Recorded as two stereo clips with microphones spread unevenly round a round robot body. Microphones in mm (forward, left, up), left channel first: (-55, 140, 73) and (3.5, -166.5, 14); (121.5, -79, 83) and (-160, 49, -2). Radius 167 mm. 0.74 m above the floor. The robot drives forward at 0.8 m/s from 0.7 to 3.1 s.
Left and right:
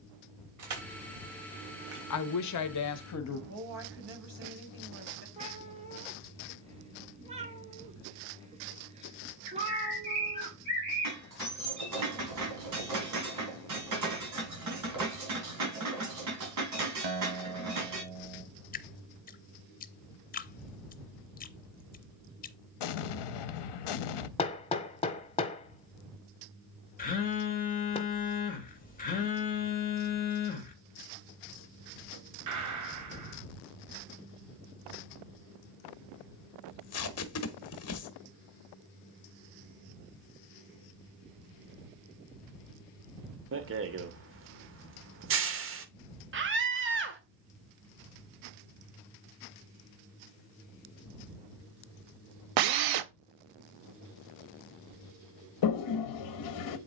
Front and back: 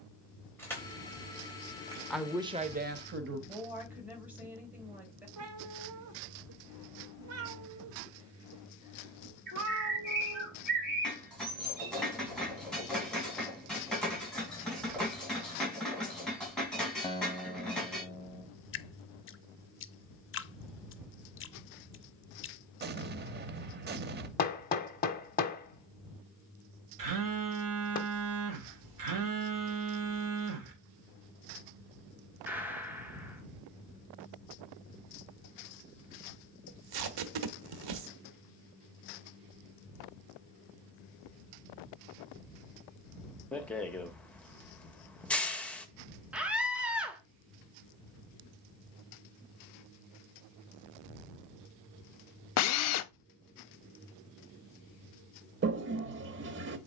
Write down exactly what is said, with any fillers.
I wish I'd asked her to... Oh, I could never say anything like that. There you go. Ah!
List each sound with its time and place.
0.6 s crushing: 110° right, 3 m; by 2.1 s 125° right, 3.5 m
2.1 s a woman speaking: 80° left, 1.0 m; by 3.4 s 135° left, 1.2 m
3.5 s a woman speaking: 120° right, 4 m
5.4 s a cat meowing: 155° right, 1.2 m
9.5 s a bird: 145° right, 4.5 m
11.0 s dishes clattering: 110° right, 4 m
17.0 s a guitar: 100° right, 1.7 m
18.7 s dripping: 35° left, 0.6 m
22.8 s an explosion: 100° left, 0.7 m
24.4 s hammering: 30° left, 0.6 m
27.0 s a phone buzzing: 165° left, 2 m
32.5 s a gunshot: 115° right, 2.0 m
36.7 s tape being pulled: 145° left, 1.1 m
43.5 s a rattle: 120° right, 1.1 m
46.3 s a scream: 125° right, 1.0 m
52.6 s a drill: 50° right, 0.5 m
55.6 s a toilet flushing: 120° left, 0.8 m